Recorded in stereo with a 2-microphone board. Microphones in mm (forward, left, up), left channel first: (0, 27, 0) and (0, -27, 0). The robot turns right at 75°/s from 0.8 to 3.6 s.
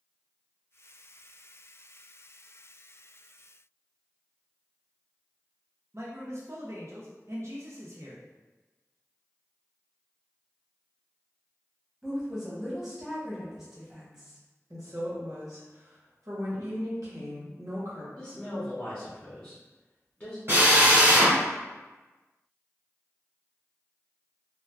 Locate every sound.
5.9 s a man speaking: 55° right (ahead or behind), 0.5 m
12.0 s a woman speaking: 10° right (ahead or behind), 1.0 m
14.7 s a woman speaking: 80° right, 1.1 m
18.1 s a woman speaking: 25° left (ahead or behind), 0.8 m
20.5 s a drill: 50° right (ahead or behind), 1.3 m